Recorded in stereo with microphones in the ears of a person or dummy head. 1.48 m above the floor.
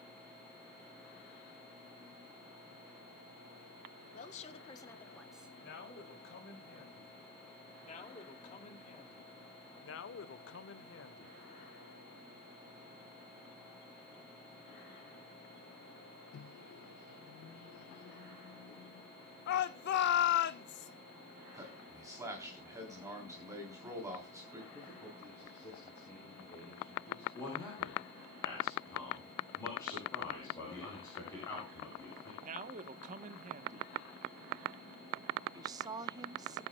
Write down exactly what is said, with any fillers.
We'll show the person up at once. Now it'll come in handy. Now it'll come in handy. Now it'll come in handy. Advance! He slashed, and heads and arms and legs rolled off his quick. What happened? Asked Tom, much surprised by the unexpected outcome of the event. Now it'll come in handy. You saw him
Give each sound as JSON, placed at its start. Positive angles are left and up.
{"t": 4.1, "sound": "a woman speaking", "side_deg": 45, "distance_m": 1.5}
{"t": 5.6, "sound": "a man speaking", "side_deg": 65, "distance_m": 3.5}
{"t": 7.8, "sound": "a man speaking", "side_deg": 35, "distance_m": 3.0}
{"t": 9.8, "sound": "a man speaking", "side_deg": 65, "distance_m": 1.1}
{"t": 16.3, "sound": "a microwave", "side_deg": 50, "distance_m": 0.5}
{"t": 19.5, "sound": "a shout", "side_deg": 60, "distance_m": 1.1}
{"t": 21.5, "sound": "a man speaking", "side_deg": -15, "distance_m": 4.0}
{"t": 24.7, "sound": "a man speaking", "side_deg": 15, "distance_m": 7.5}
{"t": 27.3, "sound": "a man speaking", "side_deg": 20, "distance_m": 9.0}
{"t": 32.4, "sound": "a man speaking", "side_deg": -45, "distance_m": 1.2}
{"t": 35.5, "sound": "a woman speaking", "side_deg": -25, "distance_m": 0.7}